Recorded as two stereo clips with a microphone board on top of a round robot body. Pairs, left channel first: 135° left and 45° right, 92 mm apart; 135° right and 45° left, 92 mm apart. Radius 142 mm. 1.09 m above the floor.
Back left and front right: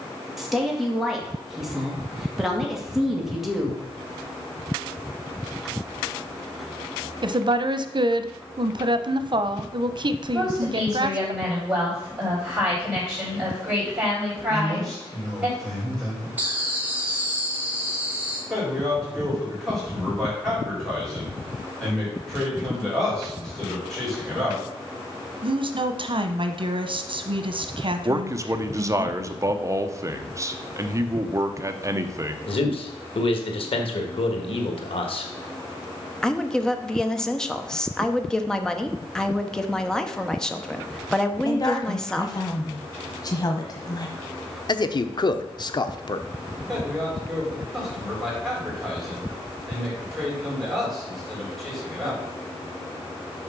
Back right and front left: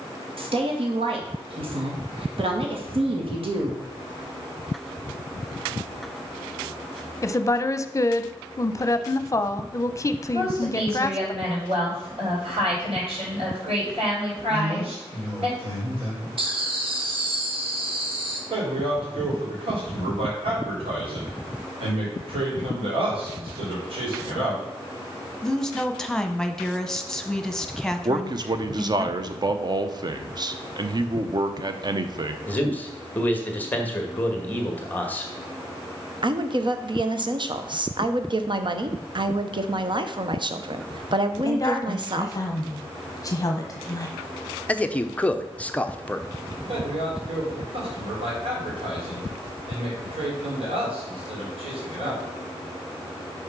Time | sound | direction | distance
0.4 | a woman speaking | 40° left | 2 m
7.2 | a woman speaking | 80° right | 0.7 m
10.3 | a woman speaking | 35° left | 4.5 m
14.5 | a man speaking | 40° left | 4 m
16.4 | laughter | 25° left | 2.5 m
18.5 | a man speaking | 45° left | 4 m
25.4 | a woman speaking | 50° right | 1.1 m
28.1 | a man speaking | 10° left | 0.9 m
32.5 | a man speaking | 155° left | 1.5 m
36.2 | a woman speaking | 50° left | 1.0 m
41.5 | a woman speaking | 175° left | 1.2 m
44.7 | a man speaking | 155° left | 0.8 m
46.7 | a man speaking | 45° left | 4 m